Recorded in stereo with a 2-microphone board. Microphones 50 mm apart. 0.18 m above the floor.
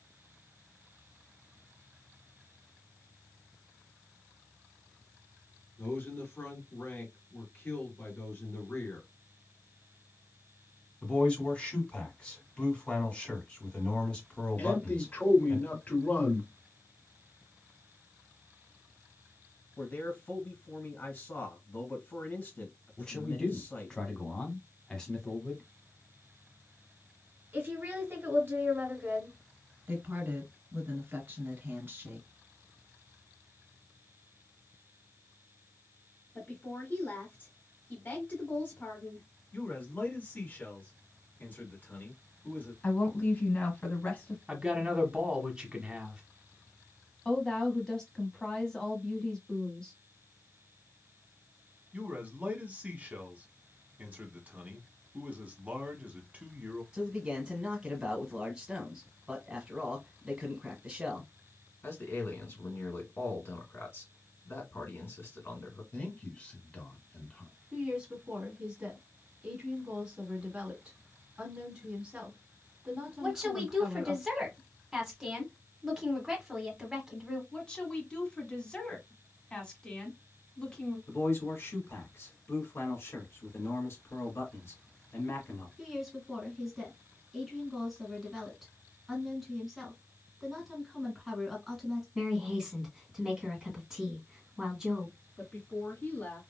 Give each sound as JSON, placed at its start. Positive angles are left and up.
{"t": 5.8, "sound": "a man speaking", "side_deg": 45, "distance_m": 1.9}
{"t": 11.0, "sound": "a man speaking", "side_deg": 25, "distance_m": 1.7}
{"t": 14.6, "sound": "a man speaking", "side_deg": 30, "distance_m": 2.5}
{"t": 19.8, "sound": "a man speaking", "side_deg": 40, "distance_m": 1.5}
{"t": 23.0, "sound": "a man speaking", "side_deg": 15, "distance_m": 1.0}
{"t": 27.5, "sound": "a woman speaking", "side_deg": -45, "distance_m": 1.9}
{"t": 29.9, "sound": "a woman speaking", "side_deg": -50, "distance_m": 1.8}
{"t": 36.4, "sound": "a woman speaking", "side_deg": 35, "distance_m": 1.2}
{"t": 39.5, "sound": "a man speaking", "side_deg": 35, "distance_m": 1.8}
{"t": 42.8, "sound": "a woman speaking", "side_deg": 30, "distance_m": 1.3}
{"t": 44.5, "sound": "a man speaking", "side_deg": -20, "distance_m": 1.1}
{"t": 47.2, "sound": "a woman speaking", "side_deg": 15, "distance_m": 1.2}
{"t": 51.9, "sound": "a man speaking", "side_deg": -30, "distance_m": 1.1}
{"t": 56.9, "sound": "a man speaking", "side_deg": -20, "distance_m": 1.1}
{"t": 61.8, "sound": "a man speaking", "side_deg": 50, "distance_m": 2.0}
{"t": 65.9, "sound": "a man speaking", "side_deg": 25, "distance_m": 1.4}
{"t": 67.7, "sound": "a woman speaking", "side_deg": -30, "distance_m": 1.7}
{"t": 73.2, "sound": "a woman speaking", "side_deg": -10, "distance_m": 1.0}
{"t": 77.5, "sound": "a woman speaking", "side_deg": 20, "distance_m": 1.3}
{"t": 81.1, "sound": "a man speaking", "side_deg": 55, "distance_m": 1.7}
{"t": 85.8, "sound": "a woman speaking", "side_deg": -5, "distance_m": 1.7}
{"t": 92.2, "sound": "a woman speaking", "side_deg": -10, "distance_m": 1.8}
{"t": 95.4, "sound": "a woman speaking", "side_deg": 30, "distance_m": 1.3}